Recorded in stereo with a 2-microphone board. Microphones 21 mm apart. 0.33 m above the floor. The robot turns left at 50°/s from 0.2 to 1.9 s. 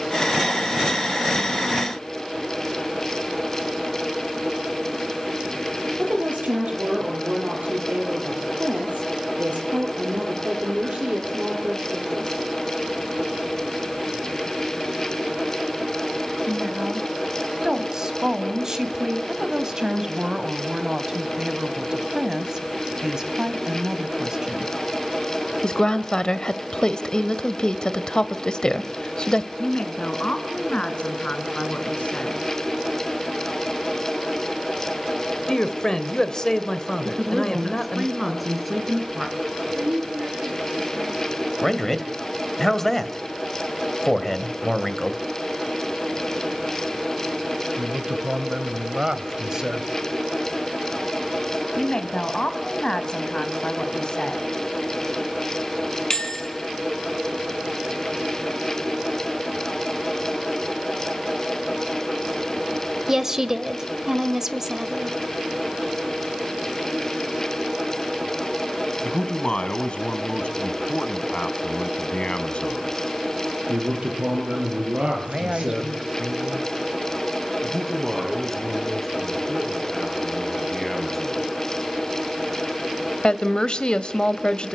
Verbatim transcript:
She played whether those terms were or were not too favorable to France is quite another question. His grandfather had placed a little gate at the top of the stair, so that you may feel awfully mad sometimes by what you say. Dear friend, you have saved my father, and I am not three months in sleep in the park. Rendred? How's that? Forehead more wrinkled. He looked upon them and laughed and said, You make Belle awfully mad sometimes by what you say. Yes, she did, and I miss her sadly. The Putumayo is one of the most important affluents of the Amazon. He looked upon them and laughed May and I said, The Putumayo is one of the most important affluents of the Amazon. At the mercy of small prejudice.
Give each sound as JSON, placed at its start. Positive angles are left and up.
{"t": 6.0, "sound": "a woman speaking", "side_deg": -80, "distance_m": 9.0}
{"t": 10.4, "sound": "a woman speaking", "side_deg": -75, "distance_m": 7.0}
{"t": 16.5, "sound": "a woman speaking", "side_deg": -30, "distance_m": 2.5}
{"t": 19.3, "sound": "a woman speaking", "side_deg": -35, "distance_m": 2.0}
{"t": 25.6, "sound": "a woman speaking", "side_deg": 35, "distance_m": 1.3}
{"t": 29.6, "sound": "a woman speaking", "side_deg": 65, "distance_m": 4.0}
{"t": 35.5, "sound": "a man speaking", "side_deg": 30, "distance_m": 1.7}
{"t": 37.0, "sound": "a woman speaking", "side_deg": 0, "distance_m": 3.5}
{"t": 39.8, "sound": "a woman speaking", "side_deg": -50, "distance_m": 6.5}
{"t": 41.6, "sound": "a man speaking", "side_deg": 15, "distance_m": 1.8}
{"t": 47.8, "sound": "a man speaking", "side_deg": -30, "distance_m": 1.7}
{"t": 51.8, "sound": "a woman speaking", "side_deg": 45, "distance_m": 2.0}
{"t": 56.1, "sound": "a bell", "side_deg": 25, "distance_m": 4.5}
{"t": 63.1, "sound": "a woman speaking", "side_deg": -25, "distance_m": 1.2}
{"t": 69.0, "sound": "a man speaking", "side_deg": 55, "distance_m": 2.5}
{"t": 73.7, "sound": "a man speaking", "side_deg": -65, "distance_m": 7.0}
{"t": 75.3, "sound": "a man speaking", "side_deg": -35, "distance_m": 2.5}
{"t": 77.6, "sound": "a man speaking", "side_deg": 10, "distance_m": 5.5}
{"t": 83.2, "sound": "a woman speaking", "side_deg": 50, "distance_m": 1.5}